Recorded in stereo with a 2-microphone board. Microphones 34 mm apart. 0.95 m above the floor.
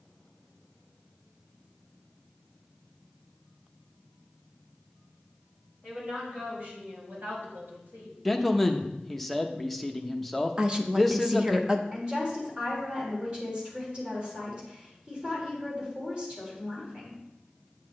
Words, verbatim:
They would not go, she knew, without the golden fleece. Gentlemen, he said, reseating himself, I should like this to is see a her. pa- ag- And just as Ivra and the witches drifted out of sight, he thought he heard the forest children laughing.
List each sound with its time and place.
5.8 s a woman speaking: 35° right (ahead or behind), 4 m; by 8.2 s 85° right, 3.5 m
8.2 s a man speaking: centre (ahead or behind), 0.7 m
10.6 s a woman speaking: 25° right (ahead or behind), 0.7 m
11.9 s a woman speaking: 30° right (ahead or behind), 3 m